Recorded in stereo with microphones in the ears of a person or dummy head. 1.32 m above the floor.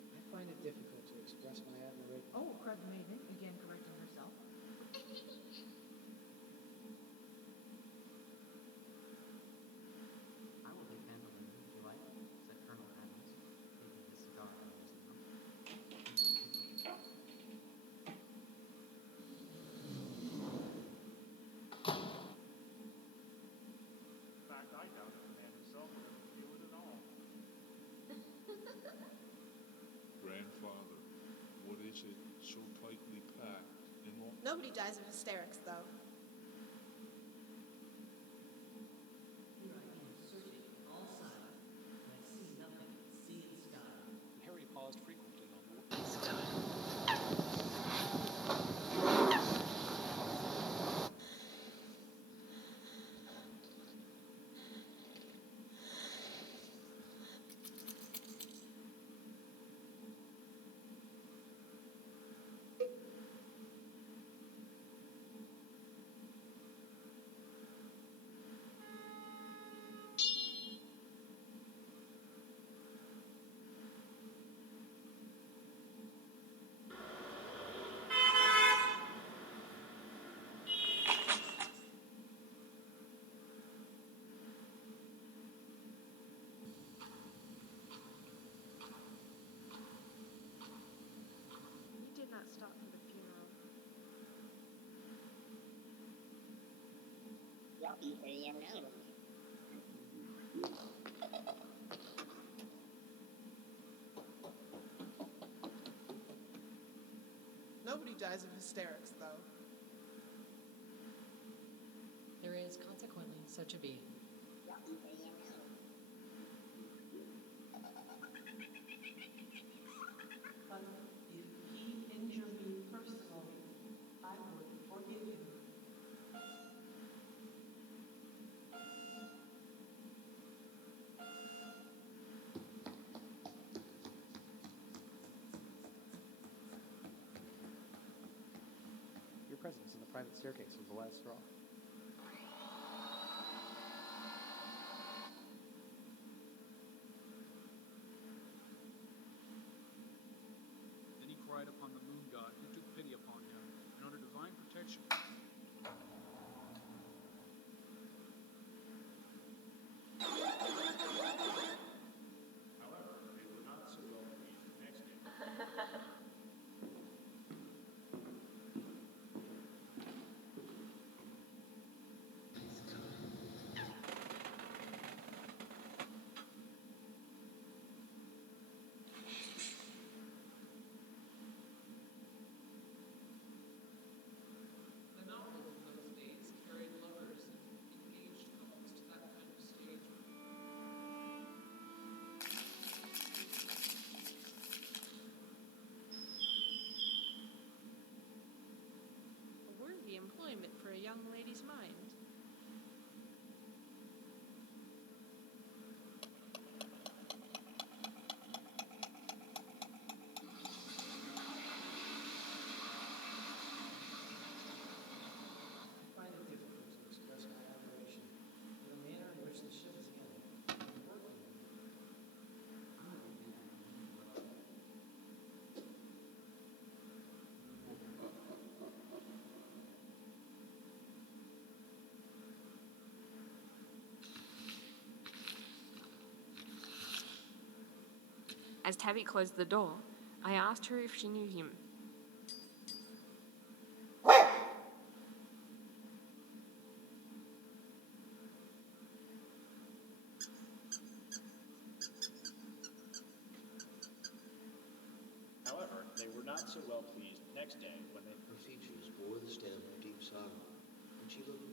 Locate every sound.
0.1 s a man speaking: 35° right (ahead or behind), 2 m
2.3 s a woman speaking: 80° left, 1.3 m
4.9 s a giggle: 90° left, 4 m
10.6 s a man speaking: 85° left, 4 m
15.7 s a bell: 45° right (ahead or behind), 0.7 m
19.2 s tape being pulled: 15° right (ahead or behind), 7.5 m
21.7 s a door slam: 35° left (ahead or behind), 0.7 m
24.4 s a man speaking: 15° left (ahead or behind), 3 m
28.1 s a giggle: 30° right (ahead or behind), 3 m
30.2 s a man speaking: 55° left (ahead or behind), 1.1 m
34.4 s a woman speaking: 20° right (ahead or behind), 1.2 m
39.6 s a man speaking: 80° right, 5 m
44.4 s a man speaking: centre (ahead or behind), 1.4 m
45.9 s a bird: 5° left (ahead or behind), 0.6 m
51.2 s whispering: 25° left (ahead or behind), 3 m
57.5 s scissors: 15° right (ahead or behind), 6 m
62.8 s a cowbell: 60° right (ahead or behind), 2.5 m
68.8 s a flute: 45° right (ahead or behind), 5 m
70.2 s a bell: 70° left (ahead or behind), 1.0 m
76.9 s a car horn: 10° right (ahead or behind), 9.5 m
80.8 s tearing paper: 20° right (ahead or behind), 0.7 m
86.7 s ticking: 65° right (ahead or behind), 8 m
92.0 s a woman speaking: 65° left (ahead or behind), 1.0 m
97.8 s laughter: 50° right (ahead or behind), 0.7 m
100.6 s running footsteps: 25° right (ahead or behind), 4 m; by 102.0 s 20° right (ahead or behind), 5 m
102.2 s a pop: 65° right (ahead or behind), 4 m
104.2 s running footsteps: 40° left (ahead or behind), 1.8 m; by 106.7 s 10° right (ahead or behind), 3 m
107.8 s a woman speaking: 15° right (ahead or behind), 1.3 m
112.4 s a man speaking: 65° right (ahead or behind), 1.5 m
114.7 s laughter: 40° left (ahead or behind), 1.8 m
120.7 s a woman speaking: 20° right (ahead or behind), 8.5 m
126.3 s a doorbell: 45° right (ahead or behind), 9 m
132.6 s running footsteps: 10° left (ahead or behind), 1.9 m; by 139.3 s 70° right (ahead or behind), 6.5 m
139.5 s a man speaking: centre (ahead or behind), 0.6 m
142.2 s a blender: 5° left (ahead or behind), 2 m
151.2 s a man speaking: 80° left, 0.7 m
155.1 s a sliding door: 10° left (ahead or behind), 0.6 m
160.2 s an alarm: 30° right (ahead or behind), 4 m
162.8 s a man speaking: 65° right (ahead or behind), 8.5 m
165.2 s laughter: 15° right (ahead or behind), 2.5 m
166.8 s footsteps: 70° right (ahead or behind), 5 m; by 171.3 s 50° right (ahead or behind), 7 m
172.5 s a bird: 65° left (ahead or behind), 3 m
174.0 s a rattle: 60° right (ahead or behind), 0.8 m
179.1 s a sneeze: 60° right (ahead or behind), 3 m
185.1 s a woman speaking: 65° right (ahead or behind), 10 m
190.2 s a violin: 35° right (ahead or behind), 9.5 m
192.4 s crumpling: 10° left (ahead or behind), 2.5 m
196.1 s a bird: 30° right (ahead or behind), 3.5 m
199.7 s a woman speaking: 65° right (ahead or behind), 1.0 m
206.2 s cutlery clinking: 40° left (ahead or behind), 3 m
210.4 s a toilet flushing: 5° right (ahead or behind), 8.5 m
216.0 s a man speaking: 70° right (ahead or behind), 7 m
220.7 s a cupboard door: 85° right, 0.9 m
223.0 s a man speaking: 60° right (ahead or behind), 9.5 m
224.3 s a whoosh: 75° left (ahead or behind), 1.7 m
225.8 s a whoosh: 20° right (ahead or behind), 3.5 m
227.6 s laughter: 55° right (ahead or behind), 4 m
234.2 s tearing paper: 15° right (ahead or behind), 5.5 m
238.8 s a woman speaking: 70° right (ahead or behind), 0.6 m
242.5 s tapping: 55° left (ahead or behind), 2.5 m
244.2 s a dog barking: 5° right (ahead or behind), 1.4 m
250.4 s a squeak: centre (ahead or behind), 1.3 m
255.7 s a man speaking: 40° left (ahead or behind), 2 m
258.5 s a man speaking: 60° left (ahead or behind), 4 m